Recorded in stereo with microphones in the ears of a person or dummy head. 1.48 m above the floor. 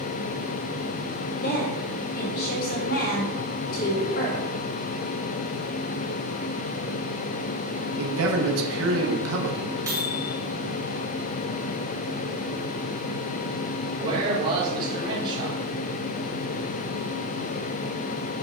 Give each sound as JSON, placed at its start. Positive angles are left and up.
{"t": 1.4, "sound": "a woman speaking", "side_deg": 55, "distance_m": 3.5}
{"t": 8.0, "sound": "a man speaking", "side_deg": -85, "distance_m": 1.7}
{"t": 9.9, "sound": "a microwave", "side_deg": -20, "distance_m": 2.0}
{"t": 14.0, "sound": "a man speaking", "side_deg": -25, "distance_m": 3.5}